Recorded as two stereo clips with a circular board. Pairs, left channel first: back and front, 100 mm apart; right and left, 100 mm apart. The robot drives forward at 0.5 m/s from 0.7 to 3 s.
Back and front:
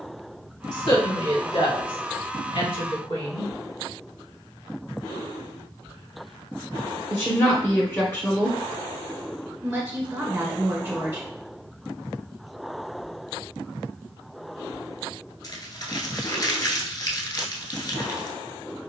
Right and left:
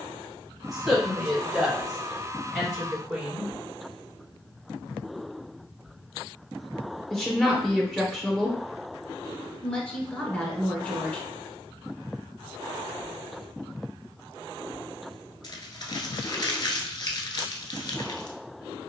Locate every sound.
0.7 s a woman speaking: 175° left, 1.8 m; by 3.5 s straight behind, 3 m
7.1 s a woman speaking: 165° right, 1.1 m
9.6 s a woman speaking: 35° right, 1.1 m
15.4 s crumpling: 135° right, 0.7 m